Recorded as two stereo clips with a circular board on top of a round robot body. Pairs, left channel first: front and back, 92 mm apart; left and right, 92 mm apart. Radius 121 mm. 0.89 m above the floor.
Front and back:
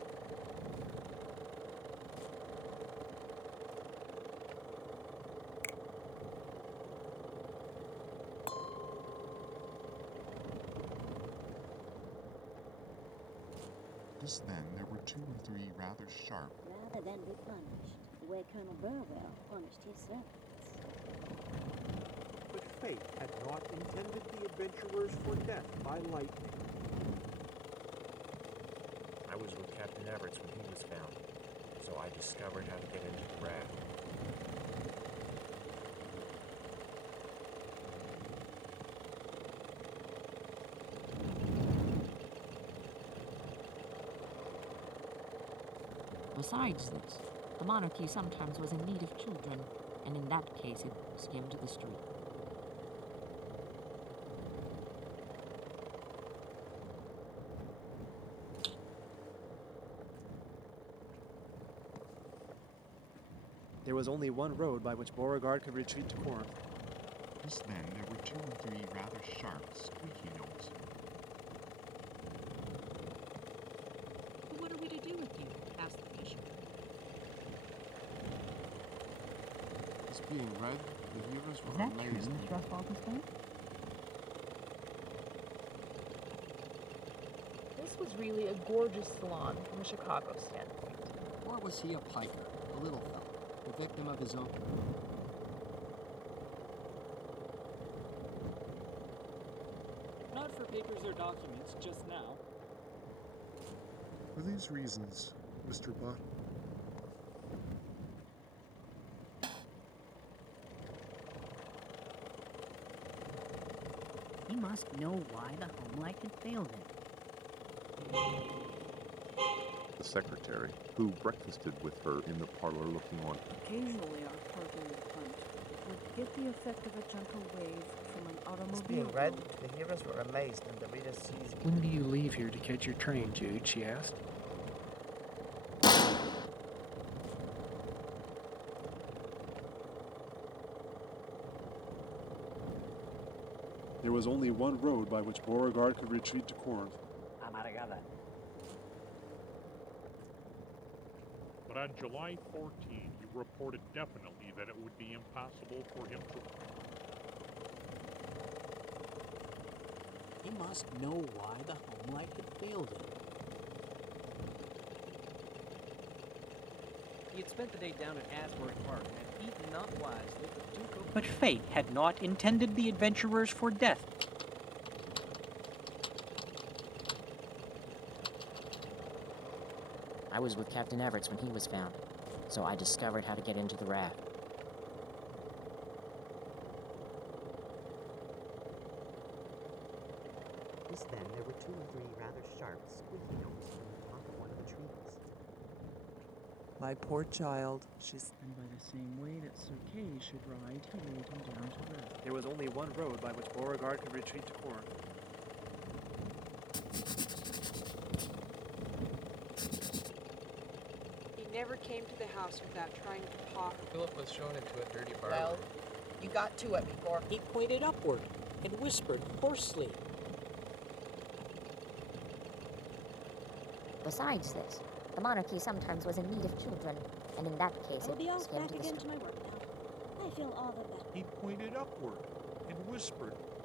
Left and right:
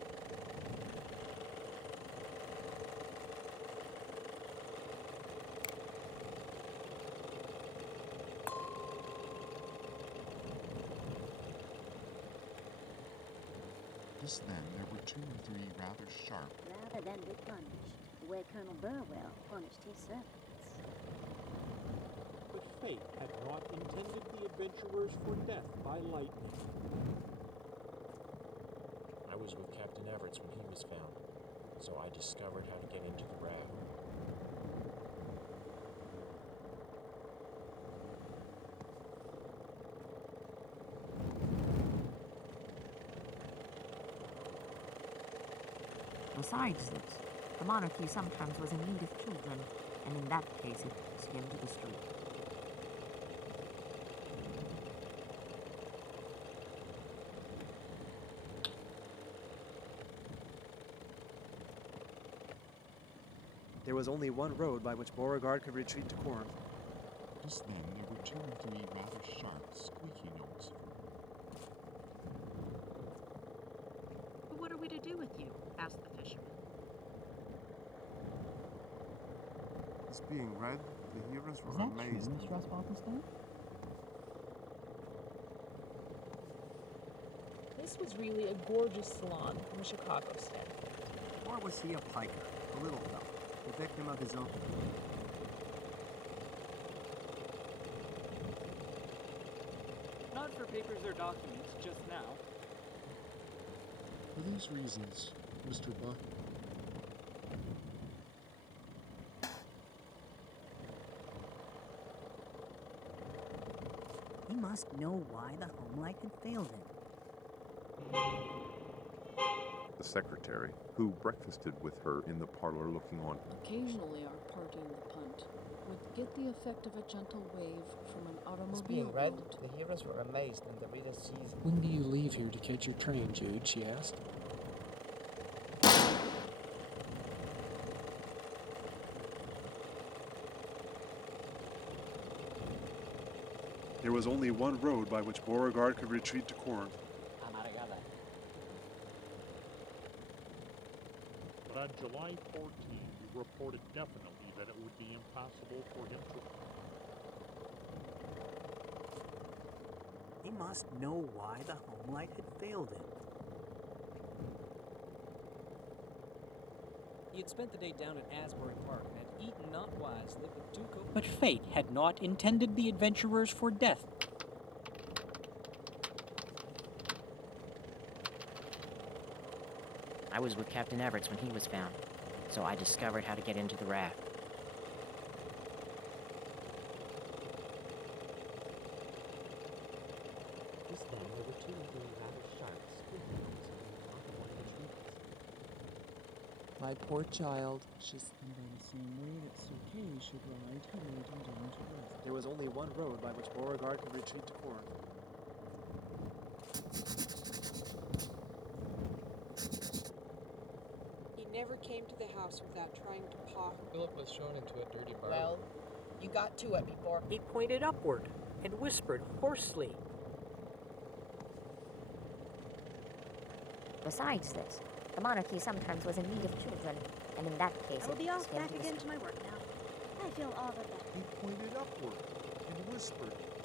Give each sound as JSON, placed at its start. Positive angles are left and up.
{"t": 5.6, "sound": "a finger snap", "azimuth_deg": 65}
{"t": 8.5, "sound": "a clink", "azimuth_deg": 20}
{"t": 14.2, "sound": "a man speaking", "azimuth_deg": 135}
{"t": 16.6, "sound": "a woman speaking", "azimuth_deg": 180}
{"t": 22.5, "sound": "a man speaking", "azimuth_deg": -60}
{"t": 29.3, "sound": "a man speaking", "azimuth_deg": -110}
{"t": 46.3, "sound": "a woman speaking", "azimuth_deg": 155}
{"t": 58.6, "sound": "a thud", "azimuth_deg": 165}
{"t": 63.9, "sound": "a man speaking", "azimuth_deg": 140}
{"t": 67.4, "sound": "a man speaking", "azimuth_deg": -80}
{"t": 74.5, "sound": "a woman speaking", "azimuth_deg": 170}
{"t": 80.1, "sound": "a man speaking", "azimuth_deg": -150}
{"t": 81.7, "sound": "a man speaking", "azimuth_deg": -105}
{"t": 87.8, "sound": "a woman speaking", "azimuth_deg": 105}
{"t": 91.4, "sound": "a man speaking", "azimuth_deg": -25}
{"t": 100.3, "sound": "a man speaking", "azimuth_deg": 165}
{"t": 104.4, "sound": "a man speaking", "azimuth_deg": -125}
{"t": 109.4, "sound": "a snare drum", "azimuth_deg": 145}
{"t": 114.5, "sound": "a man speaking", "azimuth_deg": 65}
{"t": 118.0, "sound": "a car horn", "azimuth_deg": 170}
{"t": 120.0, "sound": "a man speaking", "azimuth_deg": 140}
{"t": 123.5, "sound": "a woman speaking", "azimuth_deg": 65}
{"t": 128.7, "sound": "a man speaking", "azimuth_deg": -115}
{"t": 131.6, "sound": "a man speaking", "azimuth_deg": -75}
{"t": 135.8, "sound": "a gunshot", "azimuth_deg": 45}
{"t": 144.0, "sound": "a man speaking", "azimuth_deg": 0}
{"t": 147.4, "sound": "a man speaking", "azimuth_deg": -60}
{"t": 151.7, "sound": "a man speaking", "azimuth_deg": -75}
{"t": 160.4, "sound": "a man speaking", "azimuth_deg": -25}
{"t": 167.3, "sound": "a man speaking", "azimuth_deg": 75}
{"t": 171.2, "sound": "a man speaking", "azimuth_deg": 80}
{"t": 174.2, "sound": "typing on a keyboard", "azimuth_deg": -15}
{"t": 180.3, "sound": "a man speaking", "azimuth_deg": -20}
{"t": 190.9, "sound": "a man speaking", "azimuth_deg": -120}
{"t": 196.8, "sound": "a woman speaking", "azimuth_deg": -120}
{"t": 198.4, "sound": "a woman speaking", "azimuth_deg": -100}
{"t": 202.2, "sound": "a man speaking", "azimuth_deg": -110}
{"t": 206.7, "sound": "writing", "azimuth_deg": -40}
{"t": 211.4, "sound": "a woman speaking", "azimuth_deg": -80}
{"t": 213.9, "sound": "a man speaking", "azimuth_deg": -95}
{"t": 215.2, "sound": "a woman speaking", "azimuth_deg": 90}
{"t": 217.3, "sound": "a man speaking", "azimuth_deg": -20}
{"t": 224.0, "sound": "a woman speaking", "azimuth_deg": 35}
{"t": 228.0, "sound": "a woman speaking", "azimuth_deg": 5}
{"t": 231.1, "sound": "a man speaking", "azimuth_deg": -105}